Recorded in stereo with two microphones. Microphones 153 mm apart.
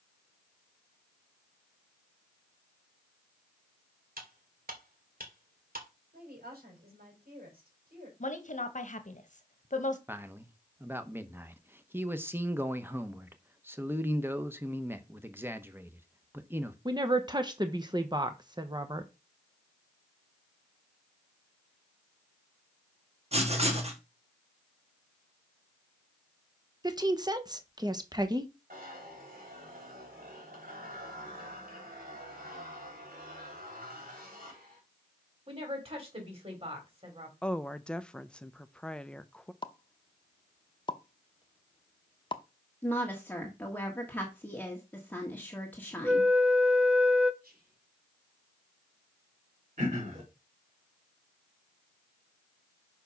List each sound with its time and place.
4.2 s cutlery clinking: 70° right (ahead or behind), 1.6 m
6.1 s a woman speaking: 85° right, 4.5 m
8.2 s a woman speaking: 55° left (ahead or behind), 1.1 m
10.1 s a man speaking: 15° right (ahead or behind), 0.8 m
16.9 s a woman speaking: 30° right (ahead or behind), 0.7 m
23.3 s writing: 45° right (ahead or behind), 1.5 m
26.8 s a woman speaking: 25° right (ahead or behind), 0.8 m
28.7 s a zipper: 75° right (ahead or behind), 3.5 m
35.5 s a woman speaking: 40° right (ahead or behind), 3.5 m
37.4 s a woman speaking: 5° left (ahead or behind), 0.5 m
39.6 s a pop: 30° left (ahead or behind), 0.7 m
42.8 s a woman speaking: 10° left (ahead or behind), 1.4 m
46.0 s a flute: 5° right (ahead or behind), 0.5 m
47.4 s whispering: 80° right, 3 m
49.8 s throat clearing: 50° right (ahead or behind), 3.5 m